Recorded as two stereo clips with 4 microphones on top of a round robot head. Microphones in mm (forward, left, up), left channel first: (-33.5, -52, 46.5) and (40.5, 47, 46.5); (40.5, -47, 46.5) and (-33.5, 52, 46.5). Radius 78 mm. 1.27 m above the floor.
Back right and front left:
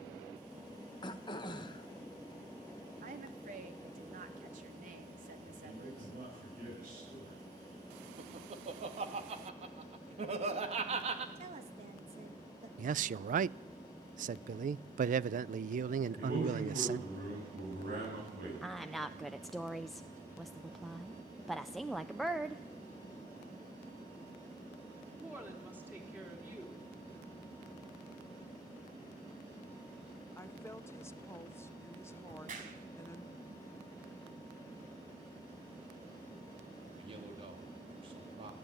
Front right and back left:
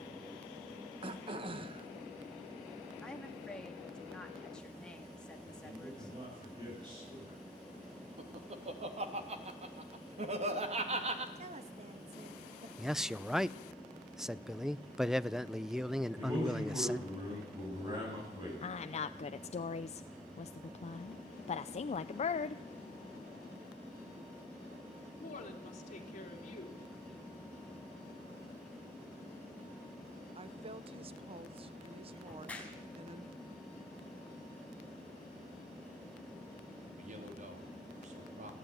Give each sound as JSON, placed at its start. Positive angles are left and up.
{"t": 1.0, "sound": "throat clearing", "azimuth_deg": 175, "distance_m": 0.9}
{"t": 3.0, "sound": "a woman speaking", "azimuth_deg": 30, "distance_m": 1.8}
{"t": 5.5, "sound": "a man speaking", "azimuth_deg": 70, "distance_m": 10.0}
{"t": 8.2, "sound": "laughter", "azimuth_deg": 90, "distance_m": 3.0}
{"t": 11.3, "sound": "a woman speaking", "azimuth_deg": 95, "distance_m": 2.0}
{"t": 12.8, "sound": "a man speaking", "azimuth_deg": 40, "distance_m": 0.5}
{"t": 16.2, "sound": "a man speaking", "azimuth_deg": 65, "distance_m": 9.5}
{"t": 18.6, "sound": "a woman speaking", "azimuth_deg": -40, "distance_m": 0.6}
{"t": 25.2, "sound": "a woman speaking", "azimuth_deg": -20, "distance_m": 3.5}
{"t": 30.4, "sound": "a woman speaking", "azimuth_deg": 165, "distance_m": 1.0}
{"t": 32.3, "sound": "a crack", "azimuth_deg": 25, "distance_m": 3.0}
{"t": 37.0, "sound": "a man speaking", "azimuth_deg": 100, "distance_m": 3.5}